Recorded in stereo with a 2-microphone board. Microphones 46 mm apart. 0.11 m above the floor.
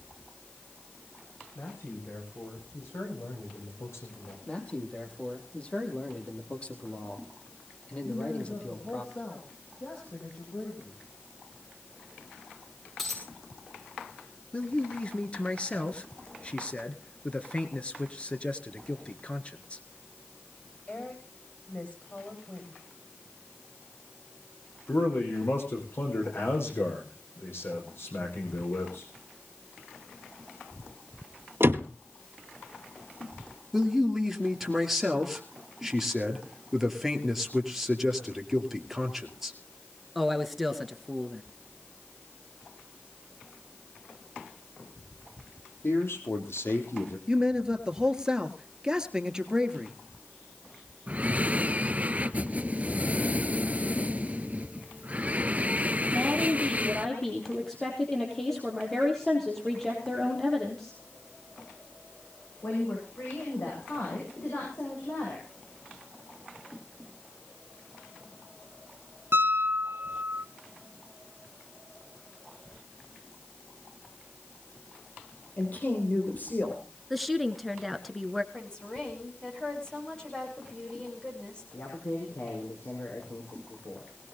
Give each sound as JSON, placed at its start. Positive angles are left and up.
{"t": 1.6, "sound": "a man speaking", "side_deg": 65, "distance_m": 7.5}
{"t": 4.5, "sound": "a man speaking", "side_deg": 25, "distance_m": 3.5}
{"t": 8.1, "sound": "a man speaking", "side_deg": 45, "distance_m": 4.5}
{"t": 13.0, "sound": "a dropped coin", "side_deg": 5, "distance_m": 6.0}
{"t": 14.5, "sound": "a man speaking", "side_deg": 30, "distance_m": 1.5}
{"t": 20.9, "sound": "a woman speaking", "side_deg": 35, "distance_m": 6.0}
{"t": 24.9, "sound": "a man speaking", "side_deg": 65, "distance_m": 5.0}
{"t": 31.6, "sound": "a door slam", "side_deg": -65, "distance_m": 1.7}
{"t": 33.7, "sound": "a man speaking", "side_deg": -5, "distance_m": 2.5}
{"t": 40.1, "sound": "a man speaking", "side_deg": 0, "distance_m": 1.5}
{"t": 45.8, "sound": "a man speaking", "side_deg": 70, "distance_m": 3.5}
{"t": 47.3, "sound": "a man speaking", "side_deg": -15, "distance_m": 1.6}
{"t": 51.1, "sound": "breathing", "side_deg": -35, "distance_m": 0.7}
{"t": 56.1, "sound": "a woman speaking", "side_deg": 5, "distance_m": 3.0}
{"t": 62.6, "sound": "a woman speaking", "side_deg": 65, "distance_m": 7.5}
{"t": 69.3, "sound": "a piano", "side_deg": -55, "distance_m": 2.0}
{"t": 75.6, "sound": "a woman speaking", "side_deg": 40, "distance_m": 3.5}
{"t": 77.1, "sound": "a woman speaking", "side_deg": 0, "distance_m": 1.2}
{"t": 78.5, "sound": "a woman speaking", "side_deg": 20, "distance_m": 7.0}
{"t": 81.7, "sound": "a man speaking", "side_deg": 75, "distance_m": 6.5}